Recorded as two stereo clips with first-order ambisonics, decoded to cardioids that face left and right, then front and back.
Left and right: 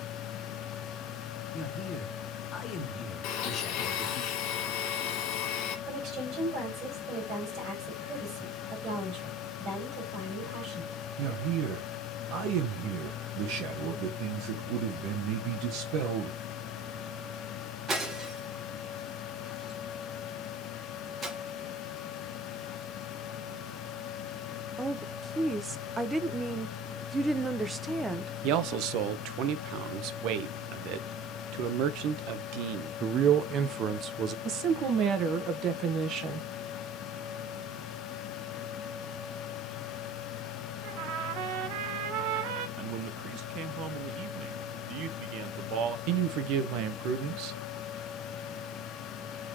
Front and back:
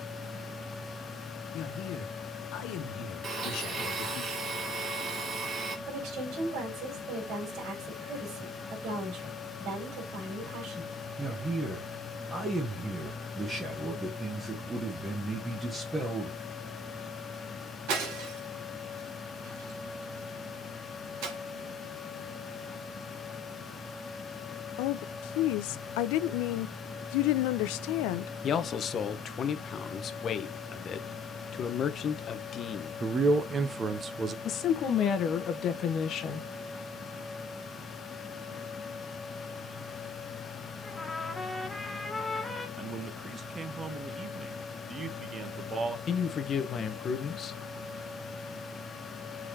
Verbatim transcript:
You're here. I am here. Wish I were with you. From exchanging glances, they advanced to acts of courtesy, of gallantry, then to fiery passion. You're here. I am here. The shadow of the things that would have been may be dispelled. Oh, please, I didn't mean... You didn't understand. He also sold twenty pounds weight of it to a merchant of Dean. The real inference was a simple matter of definition. And when the priest came home in the evening, the youth began to bawl, "Can you forgive my imprudence?"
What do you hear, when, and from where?
1.5 s a man speaking: 30° left, 1.2 m
3.2 s a blender: 120° left, 1.2 m
5.9 s a woman speaking: 135° right, 3 m
11.2 s a man speaking: 100° right, 1.0 m
17.9 s breaking glass: 160° right, 2.5 m
24.8 s a woman speaking: 10° right, 0.5 m
28.4 s a man speaking: 60° right, 0.6 m
33.0 s a man speaking: 125° right, 0.5 m
34.5 s a woman speaking: 50° right, 1.0 m
40.8 s a trumpet: 85° right, 0.8 m
42.8 s a man speaking: 115° right, 0.9 m
46.1 s a man speaking: 65° right, 0.8 m